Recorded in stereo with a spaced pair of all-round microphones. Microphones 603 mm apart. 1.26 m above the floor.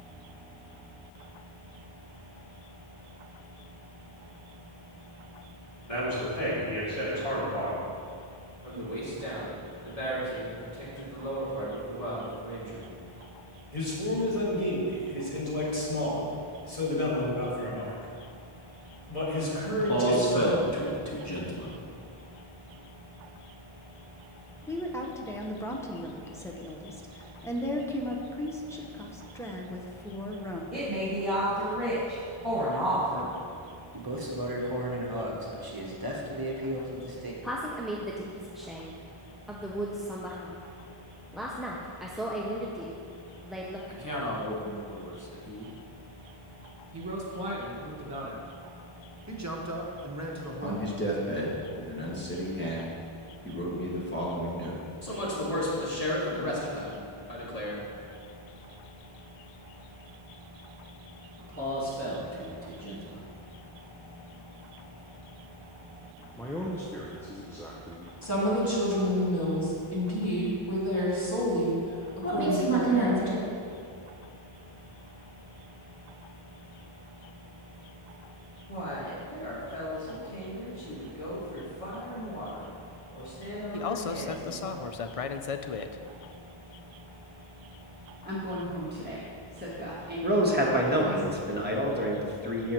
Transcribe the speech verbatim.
That was the thing. He had said it's hard to follow. From the waist down, the barricade protected the lower part of the well of Ranger. His form is ungainly, his intellect small, so development about for a mark. But his courage is fell to gentlemen. We were out today on the Bronte yacht, said the oldest, and there came up Priest Chitkoff's drag with four rum. It may be awful rich, or an awful. Both slaughtered corn and hogs, but she is deaf to the appeals of the state. Passing amid the deepest shade of the woods on behind. Last night I saw a wounded deer laid look. I cannot open the doors, said he. He rose quietly and looked about him. He jumped up and ran to the home. On his deathbed, with an unsteady hand, he wrote me the following note. So much the worse for the sheriff and the rest of them, I declared. Pause fell to the gentleman. My own experience is exactly. Some of the children in the mills, indeed, were there solely. What makes you not denounce it? Why, there are fellows in Cambridge who would go for fire and water, or stand on. He also set the sawhorse upright and said to it, I'm going home today, said God. Rose had by no means been idle during the three years.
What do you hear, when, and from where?
5.9 s a man speaking: 70° left (ahead or behind), 3 m
8.6 s a man speaking: 85° left, 3 m
13.7 s a man speaking: 70° left (ahead or behind), 2 m
19.7 s a man speaking: 30° left (ahead or behind), 1.5 m
24.7 s a woman speaking: 5° left (ahead or behind), 0.9 m
30.7 s a woman speaking: 40° right (ahead or behind), 1.6 m
33.9 s a man speaking: 35° right (ahead or behind), 1.0 m
37.4 s a woman speaking: centre (ahead or behind), 0.6 m
43.9 s a man speaking: 30° left (ahead or behind), 1.2 m
46.9 s a man speaking: 40° right (ahead or behind), 1.6 m
49.3 s a man speaking: 30° right (ahead or behind), 1.0 m
50.6 s a man speaking: 20° left (ahead or behind), 1.7 m
55.0 s a man speaking: 85° left, 2 m
61.4 s a man speaking: 20° left (ahead or behind), 2.5 m
66.4 s a man speaking: 5° left (ahead or behind), 0.7 m
68.2 s a woman speaking: 40° left (ahead or behind), 2.5 m
72.2 s a woman speaking: 20° left (ahead or behind), 3 m
78.7 s a woman speaking: 65° left (ahead or behind), 1.5 m
83.7 s a man speaking: 70° left (ahead or behind), 0.6 m
88.2 s a woman speaking: 15° right (ahead or behind), 1.3 m
90.2 s a man speaking: 15° right (ahead or behind), 1.2 m